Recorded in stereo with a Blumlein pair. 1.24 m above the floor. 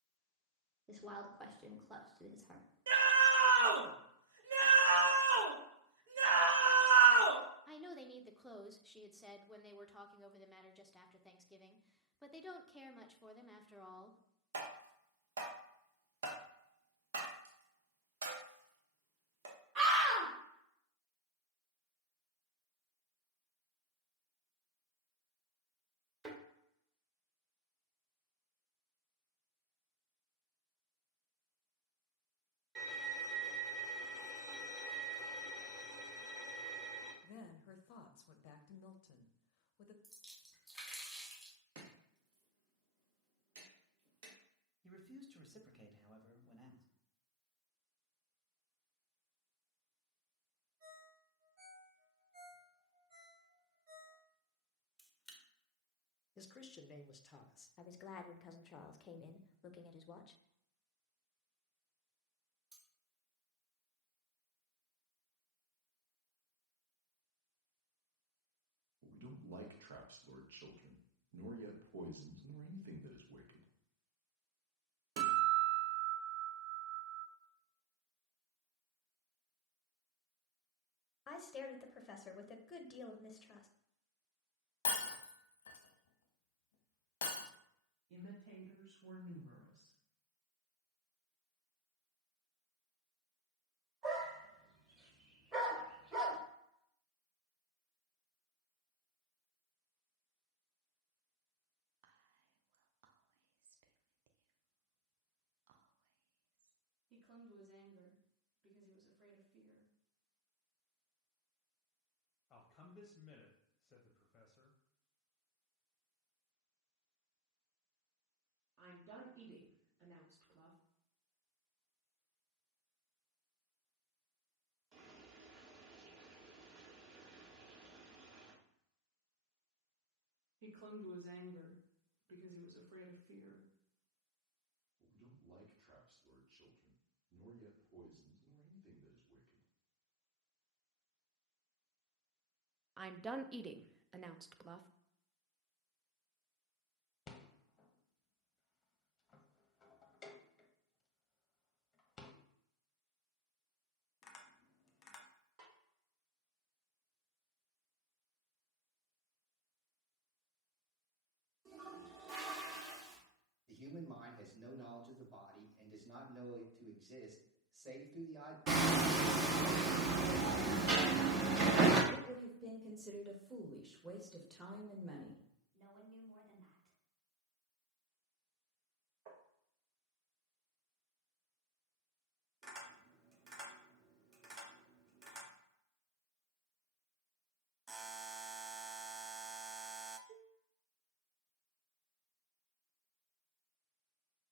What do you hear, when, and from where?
0.9 s a woman speaking: 10° right, 1.0 m
2.9 s a scream: 60° right, 0.9 m
7.7 s a woman speaking: straight ahead, 0.8 m
14.5 s tapping: 65° right, 1.0 m
19.8 s a scream: 25° right, 1.6 m
26.2 s a thud: 20° right, 1.9 m
32.8 s a violin: 30° right, 2.5 m
37.2 s a woman speaking: 45° left, 0.7 m
40.0 s a splash: 10° right, 1.9 m
41.8 s chopping: 50° right, 1.6 m
44.8 s a man speaking: 5° right, 1.4 m
50.8 s a ringtone: 45° right, 2.5 m
55.0 s a camera shutter: 10° right, 1.2 m
56.4 s a man speaking: 20° left, 0.7 m
57.8 s a woman speaking: 30° left, 0.7 m
62.7 s cutlery clinking: 40° right, 1.5 m
69.0 s a man speaking: 55° right, 1.0 m
75.2 s a guitar: 45° right, 1.0 m
81.3 s a woman speaking: 25° left, 0.8 m
84.8 s breaking glass: 65° left, 0.8 m
88.1 s a woman speaking: 45° right, 1.2 m
94.0 s a dog barking: 20° right, 2 m
102.0 s whispering: 50° right, 0.6 m
107.1 s a woman speaking: 35° right, 1.5 m
112.5 s a man speaking: 25° left, 0.8 m
118.8 s a woman speaking: 35° right, 1.4 m
124.9 s boiling: 35° right, 1.8 m
130.6 s a woman speaking: 60° right, 1.2 m
135.0 s a man speaking: 35° right, 1.8 m
143.0 s a woman speaking: 20° right, 0.5 m
147.3 s a rattle: 20° left, 0.9 m
154.2 s tapping: 25° left, 1.0 m
155.6 s a snare drum: 50° right, 1.4 m
161.7 s a toilet flushing: 35° right, 1.9 m
163.7 s a man speaking: 30° right, 2.5 m
168.7 s hammering: 35° right, 1.2 m
172.1 s a woman speaking: 10° right, 1.3 m
175.7 s a woman speaking: 40° right, 2.5 m
179.3 s tapping: 50° right, 0.8 m
182.6 s tapping: 30° right, 2.5 m
187.9 s a buzzer: 10° right, 0.5 m
190.3 s a cowbell: 40° right, 0.8 m